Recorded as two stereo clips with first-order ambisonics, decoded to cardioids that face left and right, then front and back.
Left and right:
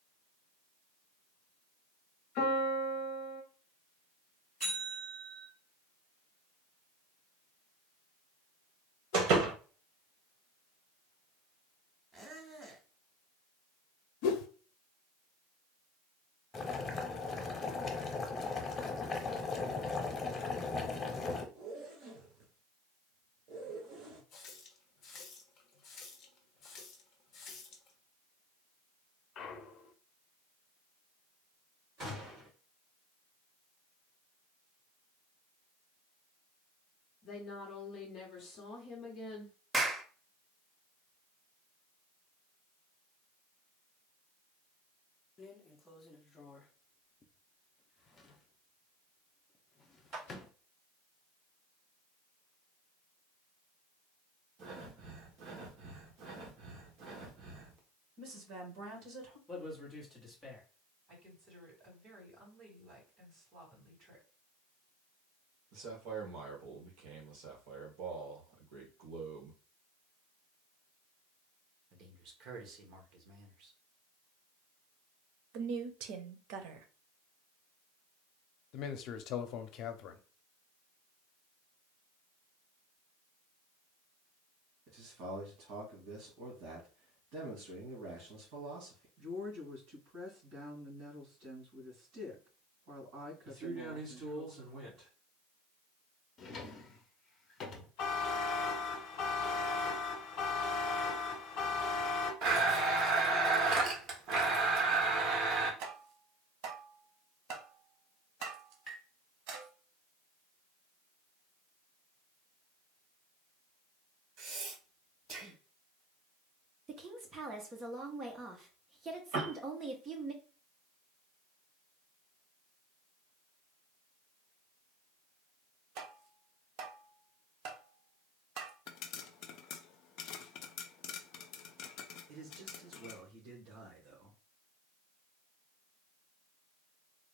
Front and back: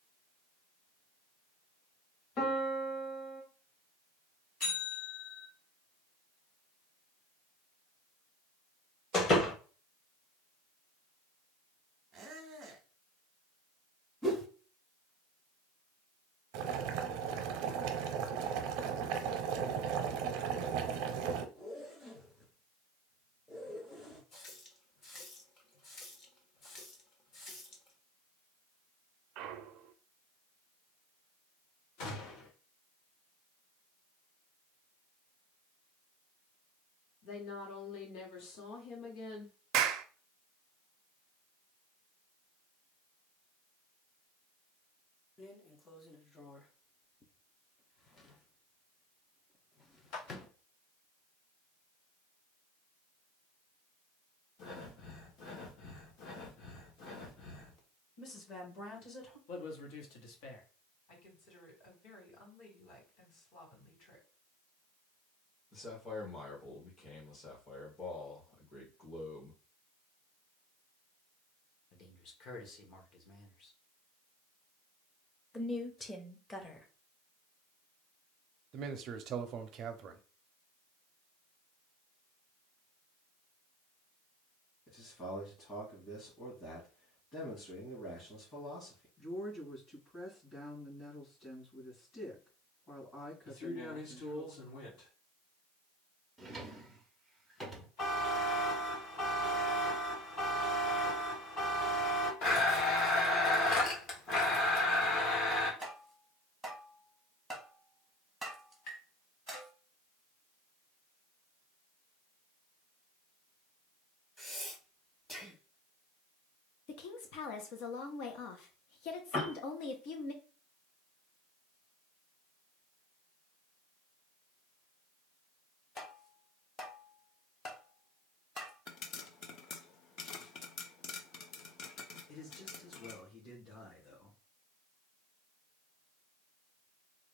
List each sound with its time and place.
2.4 s a piano: 55° left, 1.0 m
4.6 s a bell: 30° right, 2 m
9.1 s a door slam: 65° right, 1.4 m
12.1 s a squeak: 155° right, 1.0 m
14.2 s a whoosh: 90° left, 0.5 m
16.5 s boiling: 160° left, 0.7 m
21.6 s a zipper: 80° right, 1.8 m
24.3 s a running tap: 50° left, 0.9 m
29.4 s a clunk: 145° left, 0.5 m
32.0 s a gunshot: 15° right, 1.9 m
37.2 s a woman speaking: 30° left, 1.1 m
39.7 s a clap: 165° right, 0.5 m
45.4 s a drawer: 45° left, 0.6 m
50.1 s a clap: 30° right, 1.1 m
54.6 s breathing: 45° right, 1.2 m
58.2 s a woman speaking: 50° right, 1.7 m
59.5 s a man speaking: 5° left, 1.2 m
61.1 s a woman speaking: 30° right, 3 m
65.7 s a man speaking: 65° right, 2.5 m
71.9 s a man speaking: 50° right, 1.1 m
75.5 s a woman speaking: 80° right, 0.7 m
78.7 s a man speaking: 130° left, 0.5 m
84.9 s a man speaking: 65° right, 1.7 m
89.2 s a woman speaking: 60° right, 2.5 m
93.5 s a man speaking: 30° right, 2 m
96.4 s a drawer: 95° left, 0.7 m
98.0 s a buzzer: 55° left, 1.5 m
102.4 s a blender: 45° right, 1.1 m
105.8 s tapping: 90° right, 1.0 m
108.9 s tapping: 15° left, 1.6 m
114.4 s breathing: 75° right, 1.3 m
116.9 s a woman speaking: 20° right, 1.0 m
119.3 s a piano: 65° right, 3 m
126.0 s tapping: 65° right, 0.7 m
128.9 s a pop: 50° left, 0.5 m
132.3 s a man speaking: 50° right, 1.4 m